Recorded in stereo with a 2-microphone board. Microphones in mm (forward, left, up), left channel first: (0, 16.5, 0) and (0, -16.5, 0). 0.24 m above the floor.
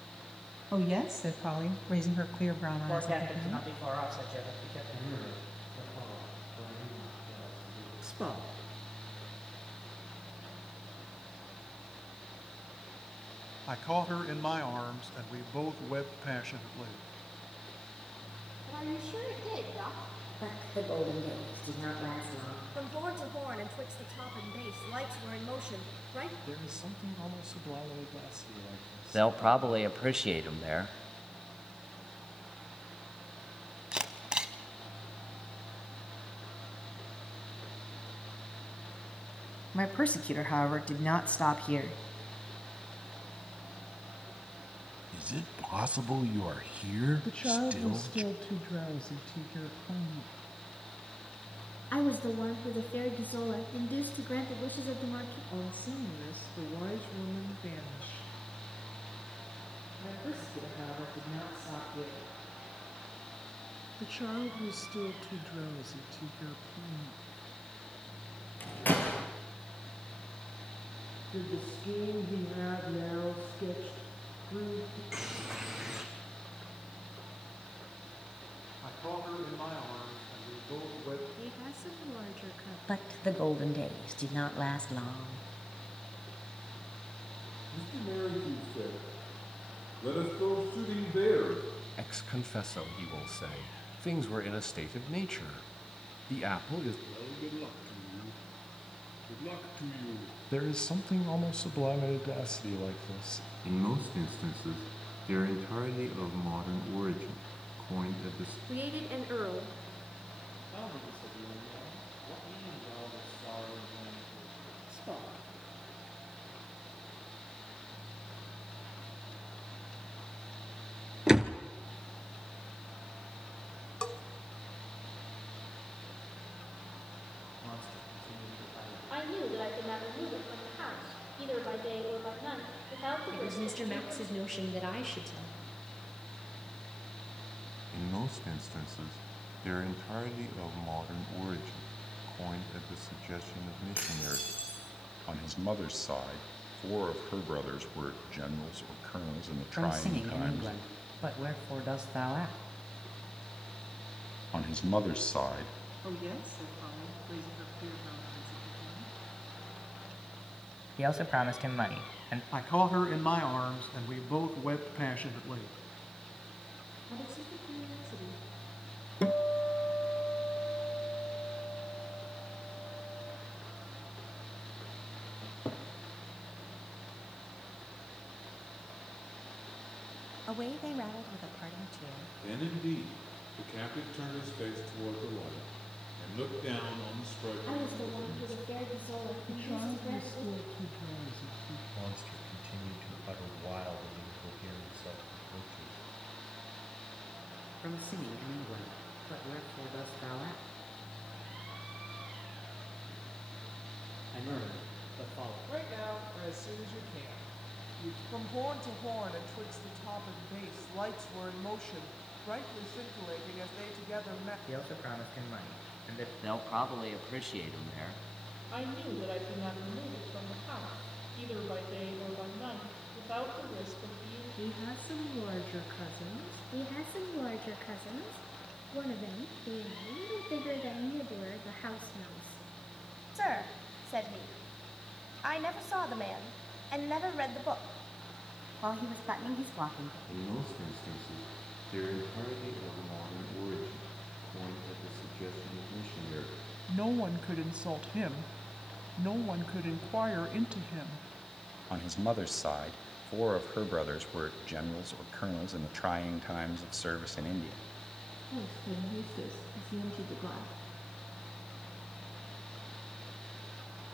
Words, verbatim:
Oh, yes, said Polly, raising her clear brown eyes. Poor Captain cannot be far off, said Jetta. Spot. I caught her in my arms, and we both wept passionately. But are you sure it did, Doc? The golden days did not last long. From horn to horn and twixt the top and base, lights were in motion, right? There is something almost sublimely glassy like this. They'll probably appreciate him there. My persecutor, however, did not stop here. Is it possible you are here? The child still? was still too drowsy to hear plainly. I was the one who the fairy Gizola induced to grant the wishes of the Marquis. On seeing this, the wise woman vanished. My persecutor, however, did not stop here. The child was still too drowsy to hear plainly. Did the scheme he had now sketched through? I caught her in my arms, and we both wept. He has some larger cup. But the golden days did not last long. Mister Merrithew said, "Let us go shooting bears." Ex confesso, he will say. Things were in a state of nature. The apple is... Well, good luck to you. Good luck to you. There is something almost sublime in audacity like this. In most instances, they are entirely of modern origin, coined at the... Created an earl. Stop. I knew that I could not remove it from the house, either by day or by night, without the... It was Mister Max's notion that I should tell. In most instances, they are entirely of modern origin, coined at the suggestion of missionaries. On his mother's side, four of her brothers were generals or colonels in the trying times. From singing in England, but wherefore dost thou act? On his mother's side... Oh yes, said Polly, raising her clear brown eyes at the He also promised him money, and... I caught her in my arms, and we both wept passionately. Out of simple curiosity. Away they rattled with a parting cheer. Then indeed, the captain turned his face toward the light and looked down on the striking. I was the one who the fairy Gizola induced to grant the wishes. The monster continued to utter wild and incoherent self-reproaches. From singing in England, but wherefore dost thou act? I murmured, but followed. Right now, or as soon as you can. From horn to horn and twixt the top and base, lights were in motion, brightly scintillating as they together met. He also promised him money, and that they'll probably appreciate him there. I knew that I could not remove it from the house, either by day or by night, without the risk of being... He has some larger cousins. He has some larger cousins. One of them being a little bigger than Nibbler the house mouse. Sir, said he, I never saw the man, and never read the book. While he was buttoning his walking. In most instances, they are entirely of modern origin, coined at the suggestion of missionaries. No one could insult him. No one could inquire into him. On his mother's side, four of her brothers were generals or colonels in the trying times of service in India. Oh, exclaimed Eustace as he emptied the glass.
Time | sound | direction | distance
0.7 | a woman speaking | 15° right (ahead or behind) | 1.9 m
2.9 | a man speaking | 5° right (ahead or behind) | 9 m
4.9 | a man speaking | 50° left (ahead or behind) | 9 m
8.0 | a man speaking | 20° right (ahead or behind) | 3 m
13.7 | a man speaking | 10° left (ahead or behind) | 1.1 m
18.7 | a woman speaking | 20° right (ahead or behind) | 8 m
20.4 | a woman speaking | 65° left (ahead or behind) | 9.5 m
22.8 | a woman speaking | 20° right (ahead or behind) | 4 m
26.5 | a man speaking | 25° right (ahead or behind) | 1.9 m
29.1 | a man speaking | 15° right (ahead or behind) | 1.0 m
33.9 | a camera shutter | 25° right (ahead or behind) | 1.2 m
39.7 | a man speaking | 45° left (ahead or behind) | 1.4 m
45.1 | a man speaking | 40° right (ahead or behind) | 1.1 m
47.2 | a woman speaking | 30° left (ahead or behind) | 1.2 m
51.9 | a woman speaking | 65° left (ahead or behind) | 3 m
55.5 | a woman speaking | 55° left (ahead or behind) | 4 m
60.0 | a man speaking | 35° left (ahead or behind) | 6.5 m
64.0 | a woman speaking | centre (ahead or behind) | 2 m
68.6 | a door slam | 65° left (ahead or behind) | 4 m
71.3 | a woman speaking | 55° left (ahead or behind) | 3.5 m
75.1 | a bird | 10° right (ahead or behind) | 4.5 m
78.8 | a man speaking | 45° left (ahead or behind) | 9 m
81.4 | a woman speaking | 15° right (ahead or behind) | 2.5 m
82.9 | a woman speaking | 35° left (ahead or behind) | 1.3 m
87.7 | a man speaking | 80° left | 6.5 m
92.0 | a man speaking | 20° left (ahead or behind) | 1.3 m
97.1 | a man speaking | 55° left (ahead or behind) | 4.5 m
100.5 | a man speaking | 30° left (ahead or behind) | 1.3 m
103.6 | a man speaking | 50° right (ahead or behind) | 2.5 m
108.7 | a woman speaking | 65° right (ahead or behind) | 3 m
110.7 | a man speaking | 40° left (ahead or behind) | 6 m
114.9 | a man speaking | 25° right (ahead or behind) | 6 m
121.3 | a door slam | 15° right (ahead or behind) | 2.5 m
124.0 | a bell | 30° left (ahead or behind) | 1.2 m
127.6 | a man speaking | 45° left (ahead or behind) | 10 m
129.1 | a woman speaking | 5° right (ahead or behind) | 9 m
133.3 | a woman speaking | 5° left (ahead or behind) | 5.5 m
137.9 | a man speaking | 15° right (ahead or behind) | 1.3 m
144.0 | dishes clattering | 75° left (ahead or behind) | 8 m
145.3 | a man speaking | 10° right (ahead or behind) | 1.5 m
149.8 | a man speaking | 25° right (ahead or behind) | 1.6 m
154.5 | a man speaking | 35° left (ahead or behind) | 1.8 m
156.0 | a woman speaking | 40° right (ahead or behind) | 3.5 m
161.0 | a man speaking | 20° right (ahead or behind) | 1.6 m
162.5 | a man speaking | 45° left (ahead or behind) | 1.6 m
167.1 | a woman speaking | 25° right (ahead or behind) | 9.5 m
169.2 | a guitar | 45° left (ahead or behind) | 0.8 m
175.4 | a cupboard door | 65° left (ahead or behind) | 3.5 m
180.5 | a woman speaking | 5° left (ahead or behind) | 1.0 m
182.4 | a man speaking | 20° left (ahead or behind) | 7 m
187.7 | a woman speaking | 75° left (ahead or behind) | 8 m
189.5 | a woman speaking | 45° left (ahead or behind) | 1.9 m
191.9 | a man speaking | 30° right (ahead or behind) | 4.5 m
197.8 | a man speaking | 60° left (ahead or behind) | 4 m
204.3 | a man speaking | 5° left (ahead or behind) | 5.5 m
205.7 | a woman speaking | 10° right (ahead or behind) | 7 m
208.3 | a woman speaking | 20° left (ahead or behind) | 1.6 m
214.7 | a man speaking | 60° left (ahead or behind) | 3.5 m
216.4 | a man speaking | 5° right (ahead or behind) | 2.0 m
218.7 | a woman speaking | 10° right (ahead or behind) | 7.5 m
224.6 | a woman speaking | 55° left (ahead or behind) | 3.5 m
226.7 | a woman speaking | 50° left (ahead or behind) | 3.5 m
233.3 | a woman speaking | 10° right (ahead or behind) | 1.8 m
238.8 | a woman speaking | 50° right (ahead or behind) | 2.5 m
240.3 | a man speaking | 35° left (ahead or behind) | 5.5 m
246.9 | a woman speaking | 35° right (ahead or behind) | 1.4 m
251.9 | a man speaking | 5° right (ahead or behind) | 1.1 m
258.5 | a woman speaking | 35° left (ahead or behind) | 3 m